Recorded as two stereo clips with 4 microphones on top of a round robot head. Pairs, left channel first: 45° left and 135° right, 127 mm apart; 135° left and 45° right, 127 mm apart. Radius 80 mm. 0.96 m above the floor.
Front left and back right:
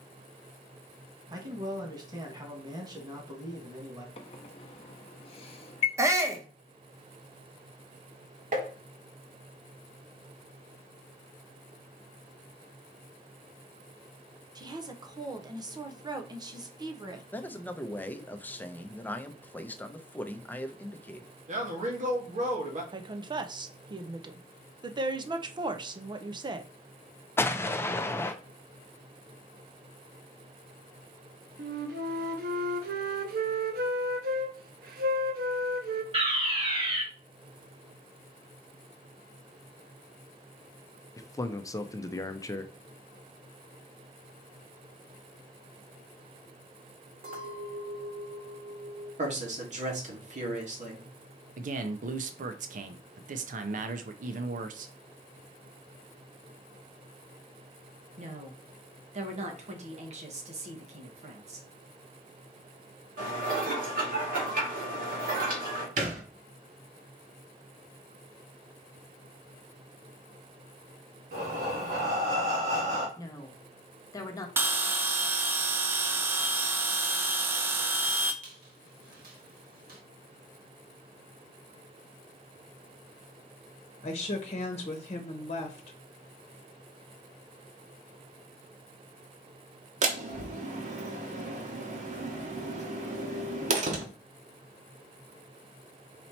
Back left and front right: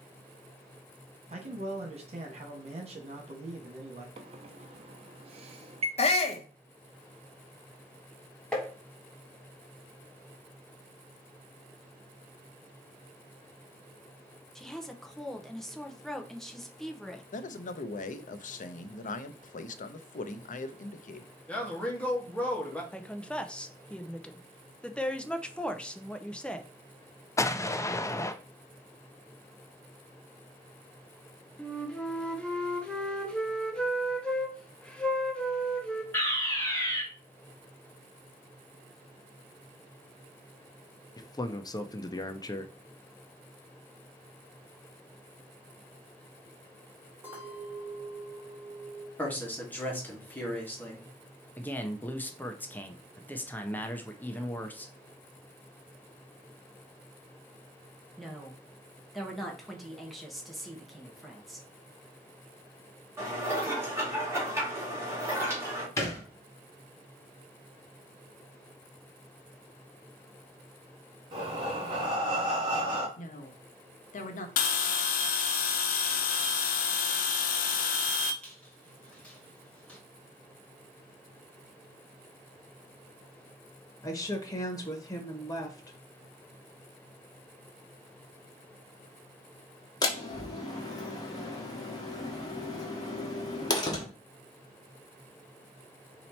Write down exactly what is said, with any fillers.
I can well understand how a man should not believe in any life. Hey! She has a cold and a sore throat, and she's feverish. That is another way of saying that I am placed on the footing I have indicated. Down the Ringgold Road about... I confess, he admitted, that there is much force in what you say. He flung himself into the armchair. Ursus addressed him furiously. Again, blue spurts came, but this time matters were even worse. No, there were not twenty anxious to see the King of France. No, there were not... I shook hands with him and left.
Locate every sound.
1.3 s a man speaking: 75° right, 1.7 m
4.2 s a microwave: straight ahead, 0.8 m
6.0 s a shout: 160° left, 1.0 m
8.5 s tapping: 145° right, 1.2 m
14.6 s a woman speaking: 145° right, 0.8 m
17.3 s a man speaking: 125° left, 0.6 m
21.5 s a man speaking: 150° right, 1.6 m
22.9 s a woman speaking: 150° right, 0.6 m
27.4 s an explosion: 100° left, 0.6 m
31.6 s a flute: 145° right, 0.7 m
36.1 s a fire alarm: 160° right, 2 m
41.2 s a man speaking: 95° left, 0.7 m
47.2 s a clink: 120° right, 3 m
49.2 s a man speaking: 150° right, 1.8 m
51.6 s a man speaking: 150° right, 0.6 m
58.2 s a woman speaking: 135° right, 1.4 m
63.2 s dishes clattering: 120° right, 2.5 m
66.0 s a thud: 160° right, 1.7 m
71.3 s breathing: 100° right, 1.6 m
73.2 s a woman speaking: 110° left, 0.9 m
74.6 s a bell: 155° left, 0.6 m
78.4 s a squeak: 145° right, 1.3 m
84.0 s a woman speaking: 75° left, 1.0 m
90.0 s a door slam: 165° right, 1.3 m